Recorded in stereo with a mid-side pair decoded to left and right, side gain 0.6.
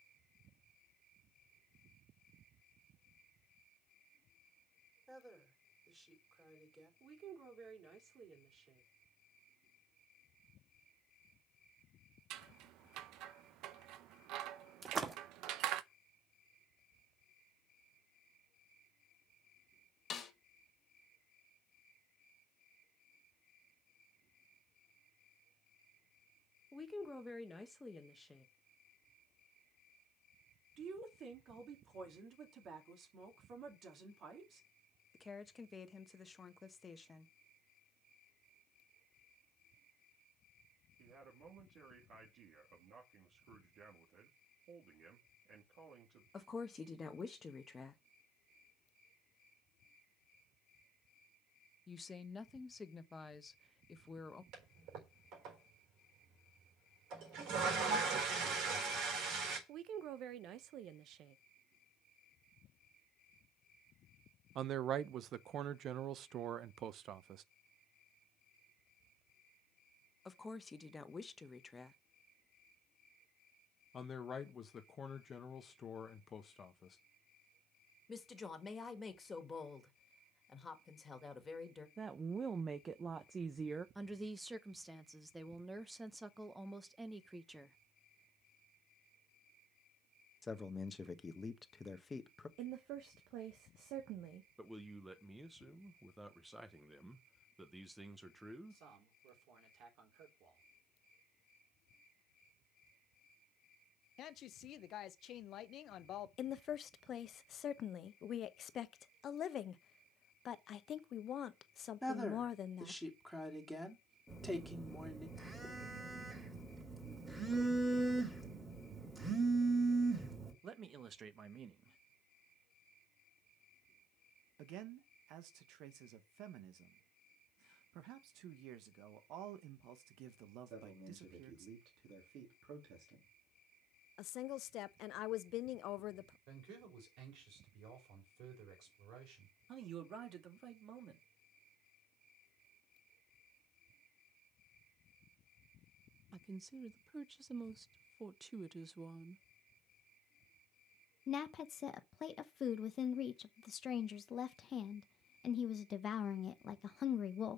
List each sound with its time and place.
5.1 s a woman speaking: 15° right, 4 m
7.0 s a woman speaking: 50° right, 3.5 m
12.3 s scissors: 70° right, 0.6 m
14.8 s a splash: 35° right, 1.2 m
20.1 s a snare drum: 40° left, 1.9 m
26.7 s a woman speaking: 15° left, 1.2 m
30.8 s a woman speaking: 50° right, 3 m
35.1 s a woman speaking: 25° left, 1.2 m
41.0 s a man speaking: 60° right, 2.5 m
46.3 s a woman speaking: 25° left, 1.1 m
51.9 s a woman speaking: 20° left, 1.0 m
54.5 s a toilet flushing: 70° right, 4 m
59.7 s a woman speaking: 60° right, 0.7 m
64.5 s a man speaking: 55° right, 0.6 m
70.2 s a woman speaking: 20° left, 0.9 m
73.9 s a man speaking: 35° left, 1.1 m
78.1 s a woman speaking: 20° left, 2 m
82.0 s a woman speaking: 30° right, 0.5 m
84.0 s a woman speaking: 15° right, 0.9 m
90.4 s a man speaking: 20° left, 1.1 m
92.6 s a woman speaking: 65° right, 1.1 m
94.6 s a man speaking: 10° right, 1.0 m
98.7 s a man speaking: 65° right, 3.5 m
104.2 s a woman speaking: 55° left, 0.8 m
106.4 s a woman speaking: 45° left, 0.9 m
112.0 s a woman speaking: straight ahead, 2.5 m
114.3 s a phone buzzing: 10° right, 3.5 m
120.6 s a man speaking: 45° right, 1.2 m
124.6 s a man speaking: 70° right, 1.2 m
130.7 s a man speaking: 65° right, 3 m
134.2 s a woman speaking: 60° left, 0.6 m
136.5 s a man speaking: 70° right, 4 m
139.7 s a man speaking: 55° right, 2 m
146.3 s a woman speaking: 20° right, 0.5 m
151.3 s a woman speaking: 40° left, 0.7 m